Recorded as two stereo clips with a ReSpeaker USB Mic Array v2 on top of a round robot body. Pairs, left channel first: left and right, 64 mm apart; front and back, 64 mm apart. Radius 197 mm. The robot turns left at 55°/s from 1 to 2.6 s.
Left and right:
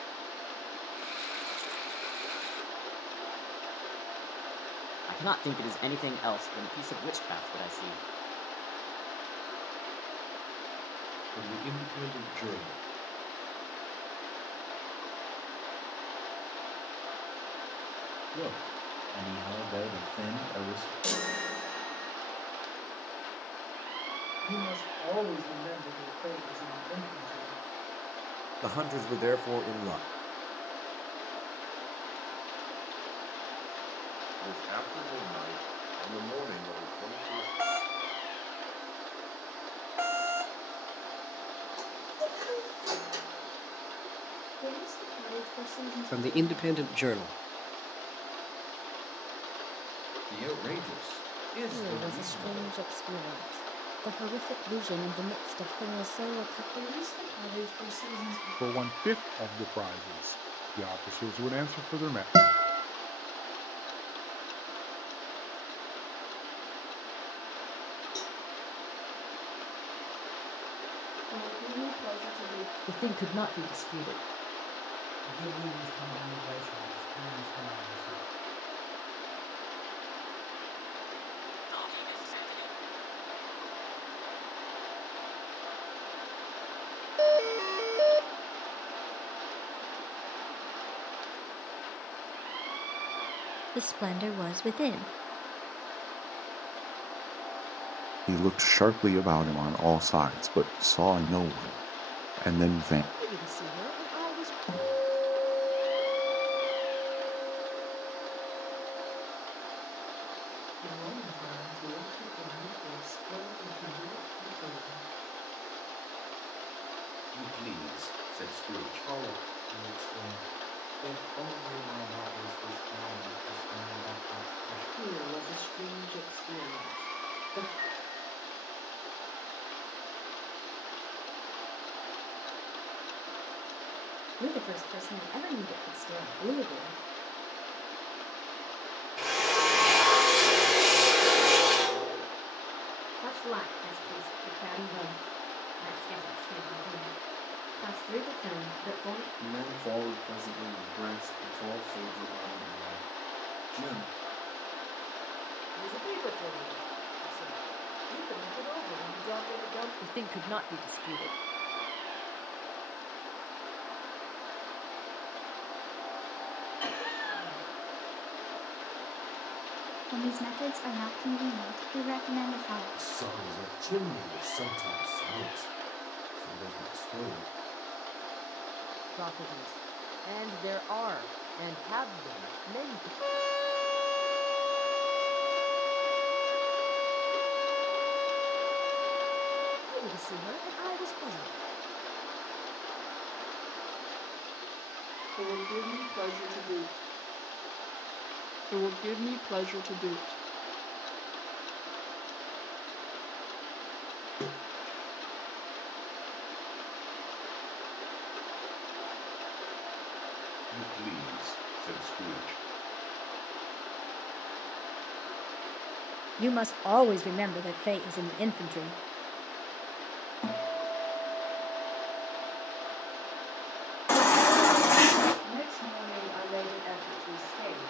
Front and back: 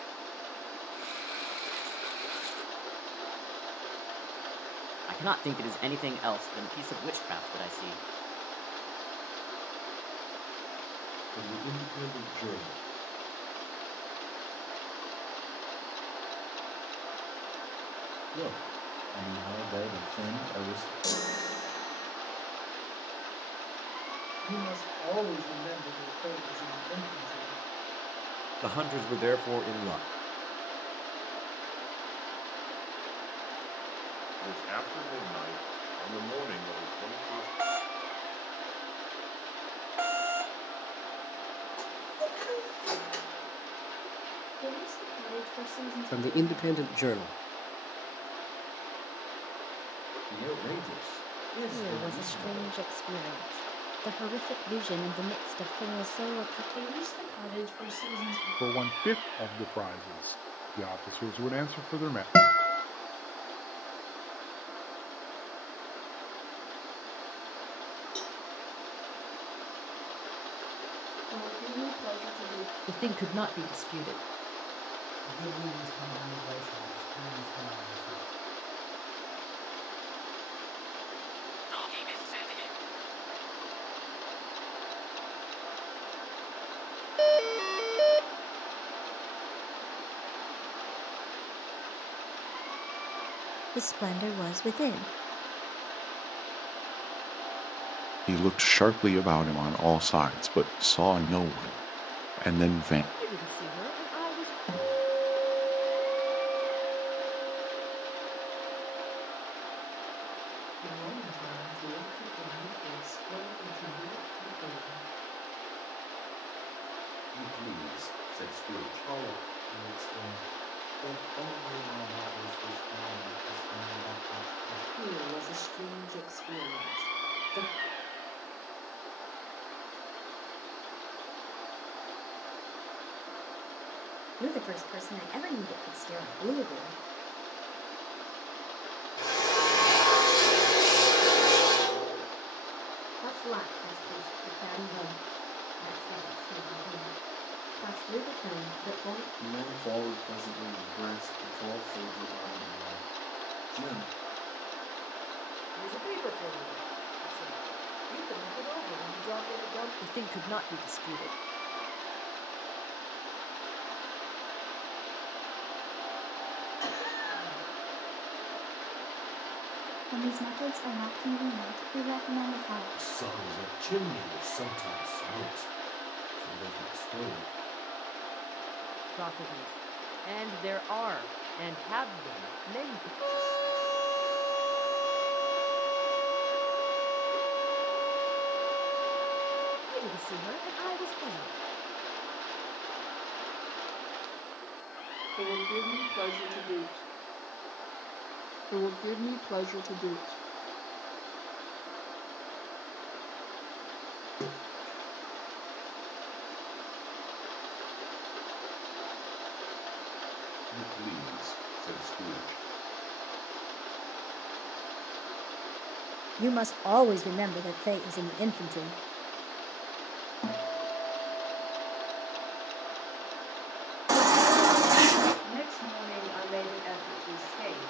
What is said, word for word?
I cannot think it is anything else than a piece of witchcraft that I see. From the Independent Journal. Look, and how about a thin aristocrat? You must always remember your fate as an infantry. The hunters were therefore in luck. It was after midnight on the morning of the twenty-first. From the Independent Journal. The outrageous is Here was a strange experience. The horrific vision in the midst of things so apparent. For one-fifth of the prizes, the officers would answer for their men. The thing could not be disputed. A good wind has come down the glacier, which is clearing the sky on this front. Nothing is evident. The splendor was within. He looked sharply about him on all sides, but saw no one, and then vanished. I didn't see her, and I was... In Roman times, the worship of Mithra spread into Europe and Persia. You please, said Scrooge. Oh, he exclaimed, if only my bodies were strong enough to stand that much pressure. Here was a strange experience. The... You're the first person I ever knew that could stare a hula bear. What's like this beast, the crowdy bug? That's getting scared of him. Pass through the turn, but going... He ran forward presently and grasped the tall soldier by the arm. Jim. Here's a paper for you, he said. You can look it over when you drop in at Del... The thing could not be disputed. When these methods are not convenient, we recommend without. The sun is a chimney which sometimes smokes. So doesn't the stove. Socrates. And there are, and have been, many... I didn't see her, and I was puzzled. It will give me pleasure to boot. It will give me pleasure to boot. You please, said Scrooge. You must always remember that fate is in the infantry. Next morning, I made an effort to escape.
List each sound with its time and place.
5.1 s a man speaking: 125° left, 0.7 m
11.3 s a man speaking: 5° left, 1.8 m
18.3 s a man speaking: 155° right, 1.9 m
21.0 s a chime: 20° left, 0.8 m
24.4 s a woman speaking: 55° right, 4 m
28.6 s a man speaking: 125° right, 0.8 m
34.4 s a man speaking: 80° right, 1.6 m
37.6 s a doorbell: 135° right, 1.1 m
41.8 s a chime: 70° right, 3.5 m
44.6 s a woman speaking: 65° left, 1.7 m
46.1 s a man speaking: straight ahead, 0.5 m
50.3 s a man speaking: 5° left, 1.7 m
51.7 s a woman speaking: 80° right, 0.6 m
56.7 s a woman speaking: 80° right, 4 m
58.6 s a man speaking: 50° right, 0.6 m
62.4 s a guitar: 75° right, 0.5 m
68.2 s a cowbell: 75° left, 1.5 m
71.3 s a woman speaking: 110° right, 2.5 m
72.9 s a woman speaking: 100° left, 1.0 m
75.2 s a man speaking: 40° right, 5 m
81.7 s whispering: 80° left, 0.5 m
87.2 s a doorbell: 100° right, 1.0 m
93.8 s a woman speaking: 25° right, 0.6 m
98.3 s a man speaking: 85° right, 0.5 m
103.1 s a woman speaking: 65° right, 0.9 m
104.7 s a guitar: 70° left, 1.1 m
110.8 s a woman speaking: 45° right, 4.5 m
117.3 s a man speaking: 5° right, 3 m
119.0 s a man speaking: 20° right, 3.5 m
125.0 s a woman speaking: 155° left, 2 m
127.8 s a piano: 90° right, 4 m
134.4 s a woman speaking: 90° right, 1.9 m
139.2 s a drill: straight ahead, 2 m
143.2 s a woman speaking: 5° left, 2 m
149.4 s a man speaking: 25° right, 1.9 m
155.8 s a woman speaking: 50° left, 2 m
160.0 s a woman speaking: 30° right, 0.8 m
166.8 s laughter: 35° left, 3.5 m
170.1 s a woman speaking: 175° left, 1.7 m
172.9 s a man speaking: 75° right, 2.5 m
179.2 s a man speaking: 115° right, 0.6 m
183.2 s a trumpet: 15° left, 1.8 m
189.9 s a woman speaking: 60° right, 1.1 m
195.4 s a woman speaking: 105° right, 3.5 m
198.7 s a woman speaking: 5° right, 1.0 m
204.4 s a splash: 40° left, 3 m
210.7 s a man speaking: 10° right, 3 m
216.4 s a woman speaking: 160° right, 0.8 m
220.4 s a guitar: 35° left, 0.8 m
224.1 s a baby crying: 145° left, 0.6 m
225.4 s a woman speaking: 95° right, 4 m